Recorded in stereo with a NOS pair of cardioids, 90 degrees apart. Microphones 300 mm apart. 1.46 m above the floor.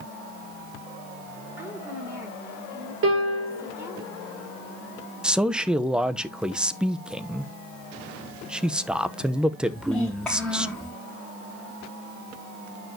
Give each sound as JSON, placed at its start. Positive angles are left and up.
{"t": 1.6, "sound": "a woman speaking", "azimuth_deg": -10, "distance_m": 5.0}
{"t": 3.0, "sound": "a piano", "azimuth_deg": -50, "distance_m": 6.5}
{"t": 5.2, "sound": "a man speaking", "azimuth_deg": -5, "distance_m": 1.0}
{"t": 9.7, "sound": "a child speaking", "azimuth_deg": 0, "distance_m": 3.0}